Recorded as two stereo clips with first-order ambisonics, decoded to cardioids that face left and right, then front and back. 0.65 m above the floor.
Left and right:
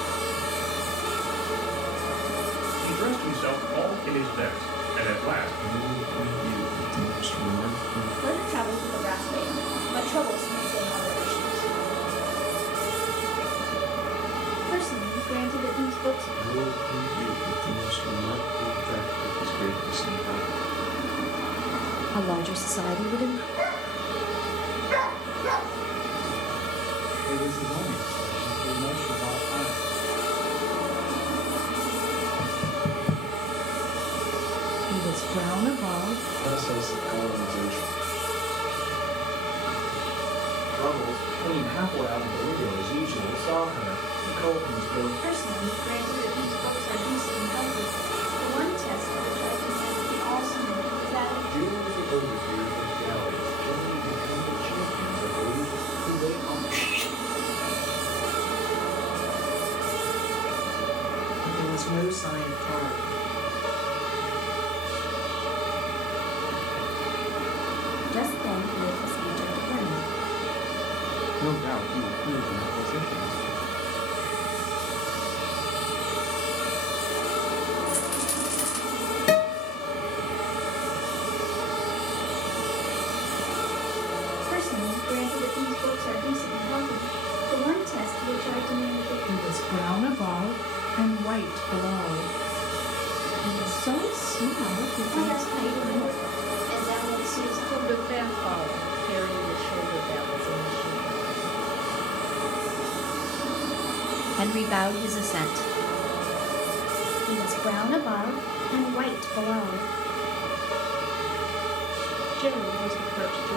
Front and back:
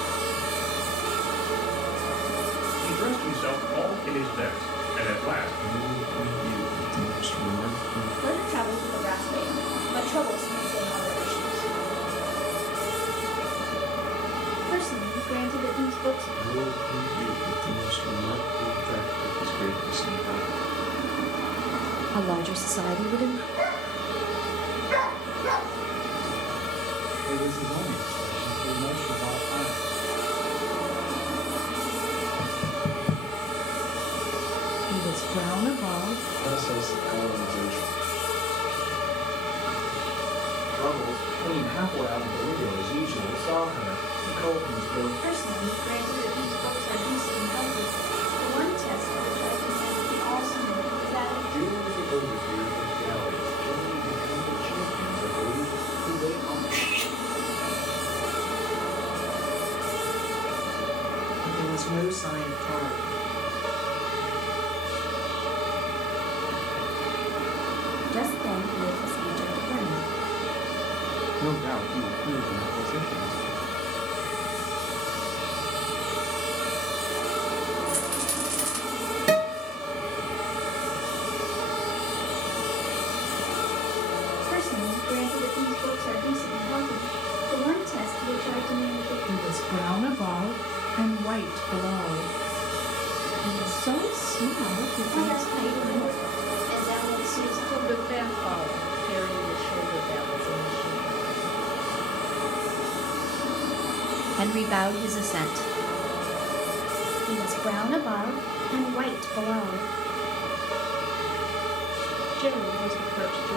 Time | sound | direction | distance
2.8 | a man speaking | 90° right | 2.5 m
5.6 | a man speaking | 105° right | 0.8 m
8.2 | a woman speaking | 135° right | 1.2 m
14.7 | a woman speaking | straight behind | 2 m
16.4 | a man speaking | 165° right | 2.5 m
22.1 | a woman speaking | 160° left | 0.6 m
23.6 | a dog barking | 145° right | 3.5 m
27.3 | a man speaking | 160° left | 1.0 m
32.4 | knocking | 45° left | 0.5 m
34.9 | a woman speaking | 50° right | 0.6 m
36.4 | a man speaking | 80° right | 1.1 m
40.8 | a man speaking | 90° right | 1.7 m
45.2 | a woman speaking | 140° right | 4 m
51.5 | a man speaking | 95° right | 2.5 m
56.7 | cutlery clinking | 175° left | 1.8 m
61.4 | a woman speaking | 65° left | 1.3 m
68.1 | a woman speaking | 105° left | 0.6 m
71.4 | a man speaking | 90° left | 0.5 m
77.9 | a rattle | 145° left | 2.0 m
79.3 | a guitar | 130° left | 1.5 m
84.5 | a woman speaking | 80° right | 2.0 m
89.3 | a woman speaking | 85° left | 0.6 m
93.4 | a woman speaking | 125° left | 1.0 m
95.1 | a woman speaking | 155° right | 2 m
97.7 | a woman speaking | 105° right | 0.6 m
104.4 | a woman speaking | 150° left | 0.5 m
107.3 | a woman speaking | 95° left | 0.8 m
112.4 | a woman speaking | 150° right | 0.7 m